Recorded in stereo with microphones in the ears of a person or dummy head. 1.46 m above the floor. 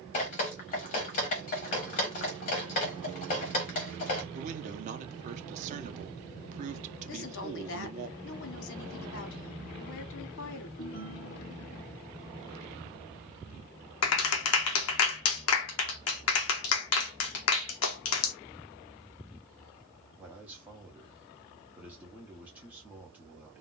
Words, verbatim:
The window, not at first discernible, proved to be a Isn't only hole in the that, wall. no one knows anything about you. Where to inquire? My eyes followed it, but as the window was too small to allow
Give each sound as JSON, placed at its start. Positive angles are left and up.
{"t": 0.1, "sound": "dripping", "side_deg": 40, "distance_m": 1.0}
{"t": 4.3, "sound": "a man speaking", "side_deg": -40, "distance_m": 0.6}
{"t": 7.1, "sound": "a woman speaking", "side_deg": 70, "distance_m": 0.8}
{"t": 10.8, "sound": "a ringtone", "side_deg": 45, "distance_m": 0.6}
{"t": 14.0, "sound": "a clap", "side_deg": 75, "distance_m": 0.6}
{"t": 20.2, "sound": "a man speaking", "side_deg": -5, "distance_m": 0.7}